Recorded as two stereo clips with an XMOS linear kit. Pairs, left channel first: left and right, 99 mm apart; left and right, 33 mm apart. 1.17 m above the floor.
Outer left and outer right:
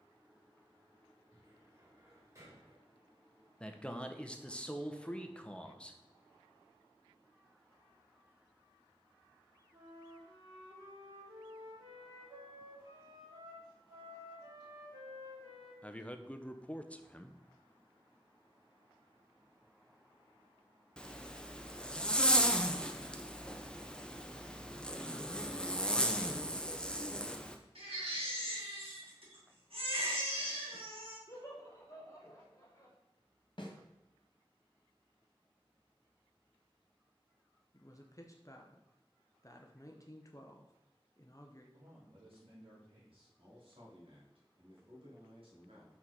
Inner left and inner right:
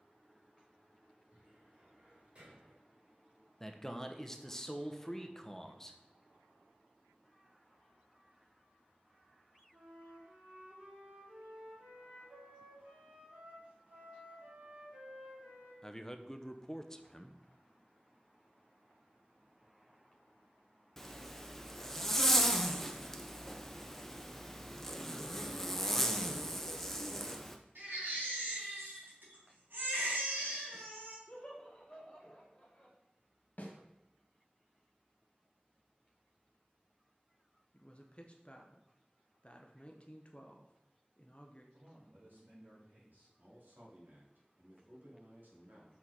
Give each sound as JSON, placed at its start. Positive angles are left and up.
{"t": 1.3, "sound": "a cupboard door", "side_deg": -30, "distance_m": 3.0}
{"t": 3.6, "sound": "a man speaking", "side_deg": 10, "distance_m": 0.8}
{"t": 9.7, "sound": "a flute", "side_deg": -40, "distance_m": 3.5}
{"t": 15.8, "sound": "a man speaking", "side_deg": 10, "distance_m": 0.5}
{"t": 21.0, "sound": "a zipper", "side_deg": 10, "distance_m": 0.7}
{"t": 27.8, "sound": "a baby crying", "side_deg": -75, "distance_m": 3.0}
{"t": 31.3, "sound": "laughter", "side_deg": 40, "distance_m": 2.0}
{"t": 33.6, "sound": "a snare drum", "side_deg": 50, "distance_m": 1.4}
{"t": 37.7, "sound": "a man speaking", "side_deg": 35, "distance_m": 0.7}
{"t": 41.7, "sound": "a man speaking", "side_deg": -80, "distance_m": 3.5}
{"t": 43.4, "sound": "a man speaking", "side_deg": -70, "distance_m": 3.0}